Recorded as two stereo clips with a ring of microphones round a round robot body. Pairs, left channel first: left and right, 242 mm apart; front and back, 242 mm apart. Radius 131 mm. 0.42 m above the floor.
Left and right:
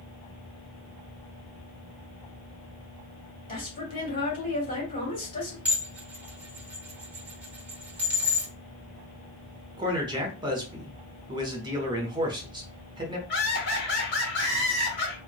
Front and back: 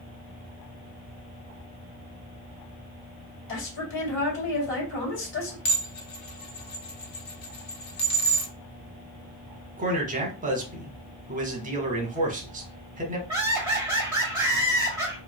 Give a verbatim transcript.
Desperate and hardly if thy promise doesn't. Coroner Jack Busby, who was a dealer in horses, had never...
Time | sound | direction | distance
3.5 | a woman speaking | 35° left | 1.9 m
5.7 | dishes clattering | 10° right | 0.7 m
9.8 | a man speaking | 150° right | 1.1 m
13.3 | laughter | 115° left | 2.0 m